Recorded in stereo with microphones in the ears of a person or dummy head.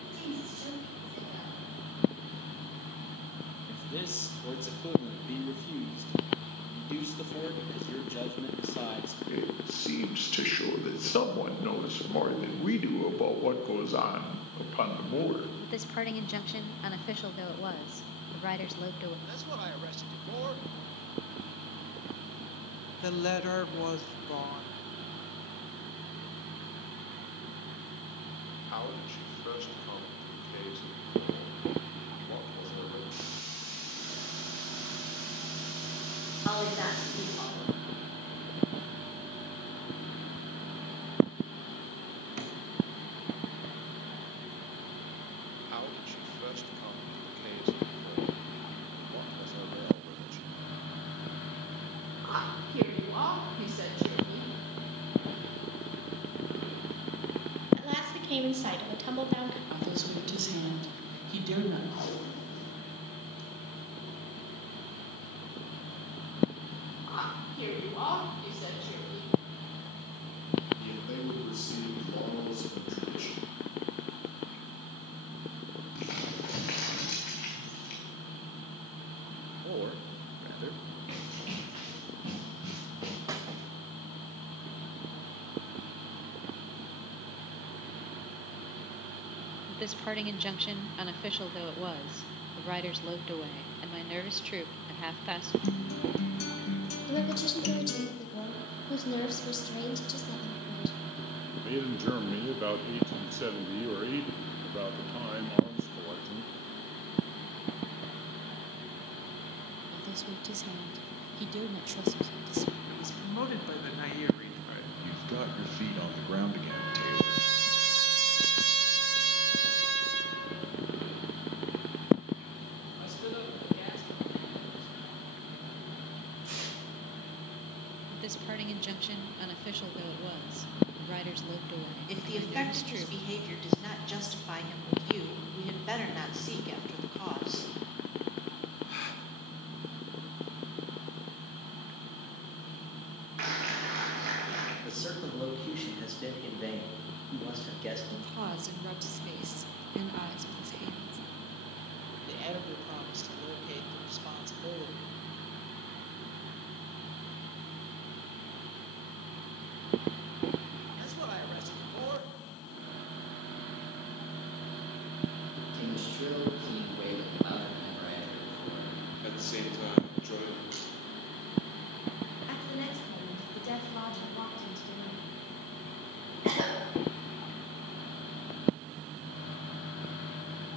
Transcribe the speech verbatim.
If this or its equivalent be refused, reduce the fort as your judgment decides. It seems to show that someone knows more than we do about what goes on upon the moor. With this parting injunction, unofficial though it was, the riders loped away. That's what I arrested you for. The letter was gone. How did she first come to Katie? What was her written? I'll leave that to you, Papa. How did she first come to Katie? What was her real religion? Ah, here you are, he said cheerfully. At last we came in sight of a tumble-down. Athos waved his hand. He dared not follow him. Ah, here you are, he said cheerfully. Yet they would receive laws of tradition. Or, rather, with this parting injunction, unofficial though it was, the riders loped away, and my nervous troop, at half past... The repetitions irritated the girl, whose nerves were strained to snapping point. Made in Germany about eighteen seventy or eighty, about the time arms collecting. Athos waved his hand. He dared not trust himself to speak. It was promoted by the Nairi tribe. You've got your feet on the ground again, Taylor. I stood up with a gasp of pain in his mouth. With this parting injunction, unofficial though it was, the riders loped away. If the effect of his behavior does not justify him with you, we had better not seek after the cause. The circumlocution has been in vain. You must have guessed. He paused and rubbed his face and eyes with his hands. The editor promised to locate the responsibility. That's what I arrested you for. Came a shrill, keen wailing, louder than ever I had heard before. At the same time, joining. At the next moment, the deaf lodger walked into the room.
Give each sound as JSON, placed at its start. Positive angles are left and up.
{"t": 0.1, "sound": "a woman speaking", "side_deg": -45, "distance_m": 5.5}
{"t": 3.7, "sound": "a man speaking", "side_deg": 10, "distance_m": 1.9}
{"t": 9.3, "sound": "a man speaking", "side_deg": 40, "distance_m": 1.4}
{"t": 15.6, "sound": "a woman speaking", "side_deg": 45, "distance_m": 0.5}
{"t": 19.3, "sound": "a man speaking", "side_deg": -60, "distance_m": 0.7}
{"t": 23.0, "sound": "a woman speaking", "side_deg": 85, "distance_m": 0.6}
{"t": 28.7, "sound": "a man speaking", "side_deg": 80, "distance_m": 1.8}
{"t": 33.1, "sound": "a hiss", "side_deg": -65, "distance_m": 7.0}
{"t": 36.5, "sound": "a woman speaking", "side_deg": 10, "distance_m": 5.0}
{"t": 42.4, "sound": "a thud", "side_deg": -40, "distance_m": 1.5}
{"t": 45.7, "sound": "a man speaking", "side_deg": -70, "distance_m": 1.0}
{"t": 52.2, "sound": "a woman speaking", "side_deg": -85, "distance_m": 1.8}
{"t": 57.8, "sound": "a woman speaking", "side_deg": -35, "distance_m": 3.0}
{"t": 59.7, "sound": "a woman speaking", "side_deg": -85, "distance_m": 2.5}
{"t": 61.9, "sound": "tape being pulled", "side_deg": 75, "distance_m": 1.7}
{"t": 67.1, "sound": "a woman speaking", "side_deg": 25, "distance_m": 3.5}
{"t": 70.8, "sound": "a man speaking", "side_deg": 80, "distance_m": 3.0}
{"t": 76.0, "sound": "crumpling", "side_deg": 55, "distance_m": 4.0}
{"t": 79.6, "sound": "a man speaking", "side_deg": -60, "distance_m": 1.0}
{"t": 81.1, "sound": "running footsteps", "side_deg": -35, "distance_m": 6.0}
{"t": 83.3, "sound": "a squeak", "side_deg": -20, "distance_m": 0.9}
{"t": 89.7, "sound": "a woman speaking", "side_deg": -5, "distance_m": 0.6}
{"t": 95.6, "sound": "a guitar", "side_deg": 85, "distance_m": 1.8}
{"t": 97.1, "sound": "a woman speaking", "side_deg": 25, "distance_m": 2.5}
{"t": 101.6, "sound": "a man speaking", "side_deg": -15, "distance_m": 0.8}
{"t": 109.9, "sound": "a woman speaking", "side_deg": -35, "distance_m": 0.6}
{"t": 112.9, "sound": "a woman speaking", "side_deg": 70, "distance_m": 1.4}
{"t": 115.0, "sound": "a man speaking", "side_deg": -60, "distance_m": 0.8}
{"t": 116.7, "sound": "a trumpet", "side_deg": -70, "distance_m": 1.7}
{"t": 123.0, "sound": "a man speaking", "side_deg": 80, "distance_m": 3.0}
{"t": 126.5, "sound": "tearing paper", "side_deg": -80, "distance_m": 6.5}
{"t": 128.1, "sound": "a woman speaking", "side_deg": -45, "distance_m": 0.7}
{"t": 132.1, "sound": "a woman speaking", "side_deg": 0, "distance_m": 3.0}
{"t": 138.9, "sound": "a gasp", "side_deg": 60, "distance_m": 1.7}
{"t": 143.4, "sound": "a clap", "side_deg": -50, "distance_m": 3.5}
{"t": 144.8, "sound": "a man speaking", "side_deg": 5, "distance_m": 2.5}
{"t": 148.1, "sound": "a woman speaking", "side_deg": -50, "distance_m": 1.4}
{"t": 152.3, "sound": "a woman speaking", "side_deg": -35, "distance_m": 1.5}
{"t": 161.0, "sound": "a man speaking", "side_deg": -70, "distance_m": 1.6}
{"t": 165.7, "sound": "a man speaking", "side_deg": -70, "distance_m": 3.5}
{"t": 169.2, "sound": "a man speaking", "side_deg": 55, "distance_m": 4.0}
{"t": 170.7, "sound": "a finger snap", "side_deg": -40, "distance_m": 5.5}
{"t": 172.5, "sound": "a woman speaking", "side_deg": 65, "distance_m": 2.5}
{"t": 176.4, "sound": "a cough", "side_deg": -40, "distance_m": 6.0}